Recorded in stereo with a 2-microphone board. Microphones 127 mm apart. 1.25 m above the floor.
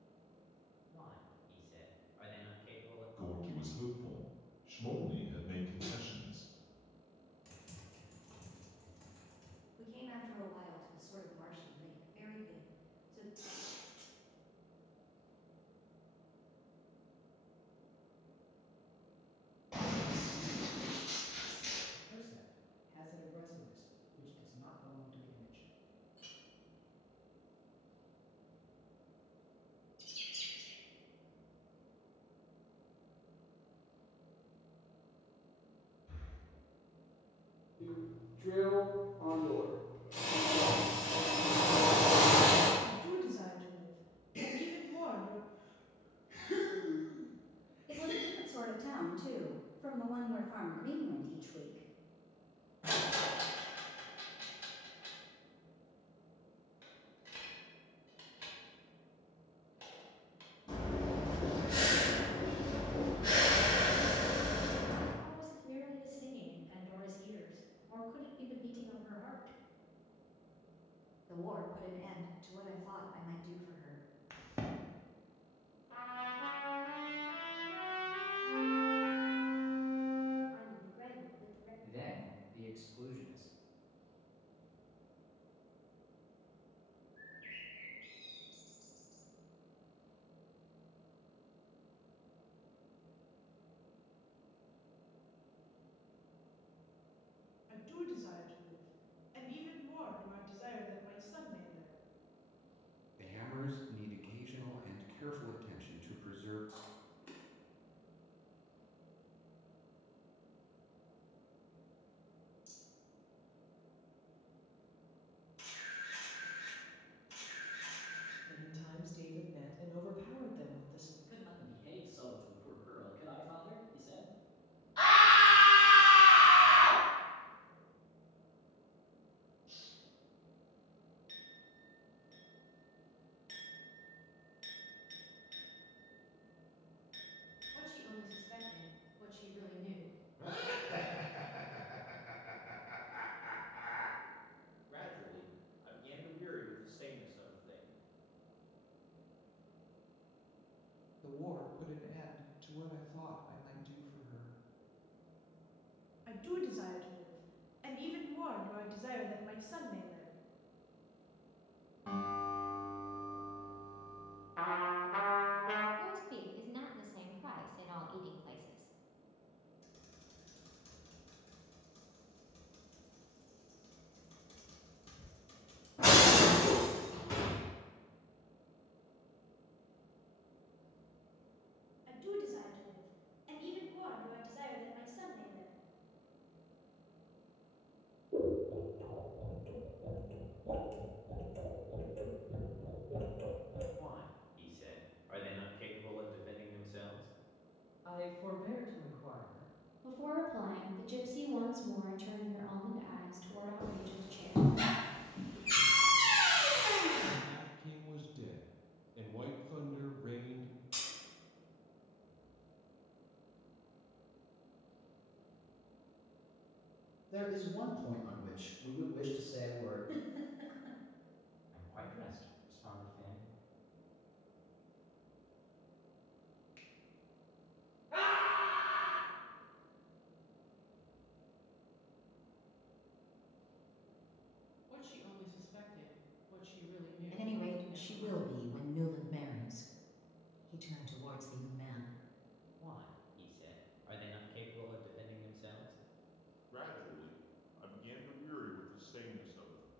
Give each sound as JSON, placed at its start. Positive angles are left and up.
{"t": 0.9, "sound": "a man speaking", "side_deg": 5, "distance_m": 1.5}
{"t": 3.2, "sound": "a man speaking", "side_deg": 60, "distance_m": 1.8}
{"t": 5.8, "sound": "a snare drum", "side_deg": -50, "distance_m": 1.1}
{"t": 7.5, "sound": "typing on a keyboard", "side_deg": 0, "distance_m": 1.3}
{"t": 9.8, "sound": "a woman speaking", "side_deg": 0, "distance_m": 1.1}
{"t": 13.3, "sound": "tearing paper", "side_deg": -10, "distance_m": 1.2}
{"t": 19.7, "sound": "running footsteps", "side_deg": 0, "distance_m": 1.6}
{"t": 21.9, "sound": "a man speaking", "side_deg": 50, "distance_m": 1.1}
{"t": 26.2, "sound": "a clink", "side_deg": 10, "distance_m": 1.7}
{"t": 30.0, "sound": "a bird", "side_deg": -60, "distance_m": 0.7}
{"t": 36.1, "sound": "breathing", "side_deg": 65, "distance_m": 1.5}
{"t": 37.8, "sound": "a drill", "side_deg": 85, "distance_m": 0.9}
{"t": 42.8, "sound": "a woman speaking", "side_deg": 45, "distance_m": 0.7}
{"t": 44.4, "sound": "a gasp", "side_deg": 85, "distance_m": 0.9}
{"t": 47.9, "sound": "a woman speaking", "side_deg": 35, "distance_m": 1.7}
{"t": 52.8, "sound": "a rattle", "side_deg": -15, "distance_m": 0.8}
{"t": 56.8, "sound": "a dropped coin", "side_deg": -20, "distance_m": 1.0}
{"t": 60.7, "sound": "breathing", "side_deg": 35, "distance_m": 0.9}
{"t": 65.2, "sound": "a woman speaking", "side_deg": 30, "distance_m": 1.9}
{"t": 71.3, "sound": "a woman speaking", "side_deg": 10, "distance_m": 1.6}
{"t": 74.3, "sound": "a crack", "side_deg": -20, "distance_m": 0.5}
{"t": 75.9, "sound": "a trumpet", "side_deg": 45, "distance_m": 1.0}
{"t": 78.4, "sound": "a flute", "side_deg": 5, "distance_m": 1.2}
{"t": 80.5, "sound": "a woman speaking", "side_deg": 65, "distance_m": 1.0}
{"t": 81.8, "sound": "a man speaking", "side_deg": -25, "distance_m": 1.0}
{"t": 87.2, "sound": "a bird", "side_deg": 30, "distance_m": 1.1}
{"t": 97.7, "sound": "a woman speaking", "side_deg": 70, "distance_m": 1.0}
{"t": 103.2, "sound": "a man speaking", "side_deg": -70, "distance_m": 0.6}
{"t": 106.7, "sound": "chewing", "side_deg": 15, "distance_m": 0.9}
{"t": 112.7, "sound": "a rattle", "side_deg": 15, "distance_m": 1.1}
{"t": 115.6, "sound": "a camera shutter", "side_deg": 60, "distance_m": 1.5}
{"t": 118.5, "sound": "a woman speaking", "side_deg": 50, "distance_m": 1.0}
{"t": 121.2, "sound": "a man speaking", "side_deg": 20, "distance_m": 1.5}
{"t": 125.0, "sound": "a scream", "side_deg": 35, "distance_m": 1.4}
{"t": 129.7, "sound": "a hiss", "side_deg": -70, "distance_m": 0.6}
{"t": 131.3, "sound": "a clink", "side_deg": -75, "distance_m": 0.8}
{"t": 137.7, "sound": "a woman speaking", "side_deg": 60, "distance_m": 1.5}
{"t": 140.4, "sound": "laughter", "side_deg": 20, "distance_m": 1.2}
{"t": 144.9, "sound": "a man speaking", "side_deg": 40, "distance_m": 0.9}
{"t": 151.2, "sound": "a woman speaking", "side_deg": 40, "distance_m": 0.7}
{"t": 156.3, "sound": "a woman speaking", "side_deg": -10, "distance_m": 0.7}
{"t": 162.1, "sound": "a guitar", "side_deg": -15, "distance_m": 0.9}
{"t": 164.6, "sound": "a trumpet", "side_deg": 0, "distance_m": 0.8}
{"t": 166.0, "sound": "a woman speaking", "side_deg": -40, "distance_m": 0.5}
{"t": 169.8, "sound": "typing on a keyboard", "side_deg": 50, "distance_m": 0.7}
{"t": 176.0, "sound": "breaking glass", "side_deg": 30, "distance_m": 1.3}
{"t": 182.1, "sound": "a woman speaking", "side_deg": -50, "distance_m": 1.1}
{"t": 188.3, "sound": "scissors", "side_deg": -60, "distance_m": 0.6}
{"t": 194.0, "sound": "a man speaking", "side_deg": 10, "distance_m": 1.3}
{"t": 198.1, "sound": "a man speaking", "side_deg": 35, "distance_m": 1.2}
{"t": 200.0, "sound": "a woman speaking", "side_deg": -60, "distance_m": 0.7}
{"t": 203.8, "sound": "a squeak", "side_deg": 30, "distance_m": 1.4}
{"t": 207.4, "sound": "a man speaking", "side_deg": -45, "distance_m": 0.5}
{"t": 210.9, "sound": "breaking glass", "side_deg": 50, "distance_m": 1.6}
{"t": 217.3, "sound": "a man speaking", "side_deg": 80, "distance_m": 0.7}
{"t": 220.1, "sound": "a giggle", "side_deg": -20, "distance_m": 0.9}
{"t": 221.7, "sound": "a man speaking", "side_deg": 10, "distance_m": 1.8}
{"t": 226.8, "sound": "a finger snap", "side_deg": 15, "distance_m": 0.8}
{"t": 228.1, "sound": "a scream", "side_deg": 10, "distance_m": 0.9}
{"t": 234.9, "sound": "a woman speaking", "side_deg": 55, "distance_m": 0.7}
{"t": 237.3, "sound": "a woman speaking", "side_deg": 65, "distance_m": 0.7}
{"t": 242.8, "sound": "a man speaking", "side_deg": -40, "distance_m": 0.6}
{"t": 246.7, "sound": "a man speaking", "side_deg": 45, "distance_m": 0.6}